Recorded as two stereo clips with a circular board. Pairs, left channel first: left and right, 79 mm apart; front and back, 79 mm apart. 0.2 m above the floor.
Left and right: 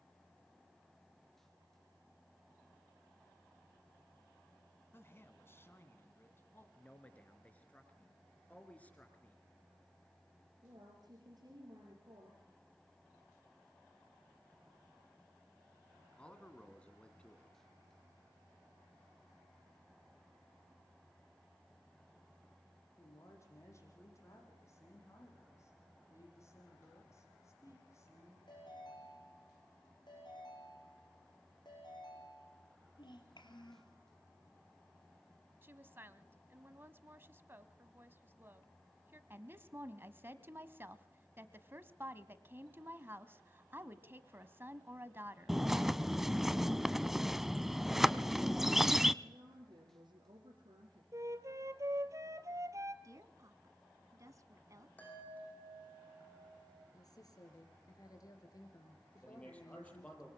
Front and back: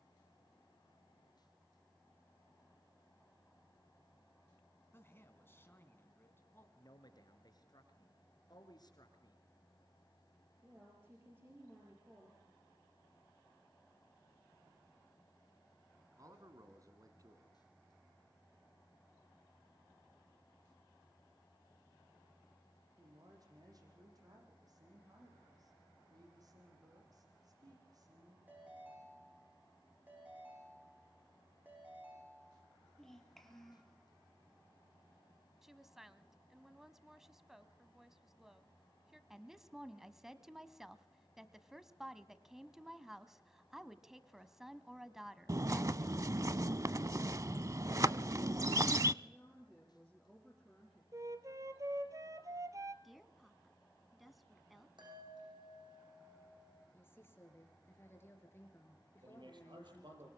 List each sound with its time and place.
4.9 s a man speaking: 45° left, 2.5 m
6.8 s a man speaking: 20° left, 3.5 m
10.6 s a woman speaking: 120° right, 5.5 m
16.2 s a man speaking: 160° left, 2.5 m
23.0 s a woman speaking: 140° left, 8 m
28.5 s a ringtone: 110° left, 8.5 m
33.0 s a child speaking: 85° left, 3.5 m
35.6 s a woman speaking: 100° right, 1.1 m
39.3 s a woman speaking: 100° right, 1.2 m
45.5 s a bird: 175° right, 0.6 m
49.2 s a woman speaking: 95° right, 5 m
51.1 s a flute: 135° right, 1.4 m
53.0 s a woman speaking: 90° right, 1.5 m
55.0 s a chime: 160° left, 8.5 m
56.9 s a woman speaking: 60° left, 4.5 m
59.2 s a man speaking: 165° left, 7 m